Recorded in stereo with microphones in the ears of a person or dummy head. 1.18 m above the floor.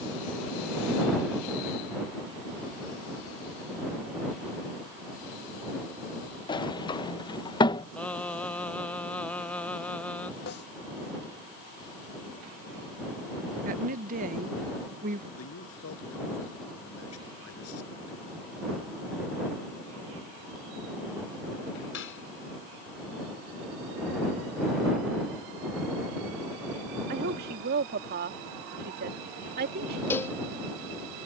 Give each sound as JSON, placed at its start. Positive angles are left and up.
{"t": 6.5, "sound": "a sliding door", "side_deg": 25}
{"t": 8.0, "sound": "singing", "side_deg": 10}
{"t": 10.5, "sound": "a snare drum", "side_deg": 55}
{"t": 13.7, "sound": "a woman speaking", "side_deg": -35}
{"t": 15.4, "sound": "a man speaking", "side_deg": 85}
{"t": 21.9, "sound": "cutlery clinking", "side_deg": 70}
{"t": 27.1, "sound": "a woman speaking", "side_deg": -50}
{"t": 30.1, "sound": "a cowbell", "side_deg": 10}